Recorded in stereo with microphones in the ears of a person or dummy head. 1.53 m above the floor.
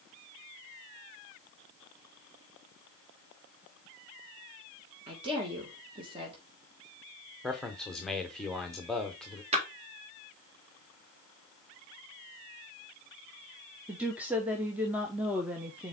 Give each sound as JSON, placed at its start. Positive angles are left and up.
{"t": 5.1, "sound": "a woman speaking", "side_deg": -30, "distance_m": 1.8}
{"t": 7.4, "sound": "a man speaking", "side_deg": 5, "distance_m": 0.5}
{"t": 9.5, "sound": "a splash", "side_deg": -35, "distance_m": 1.5}
{"t": 13.9, "sound": "a woman speaking", "side_deg": -10, "distance_m": 0.8}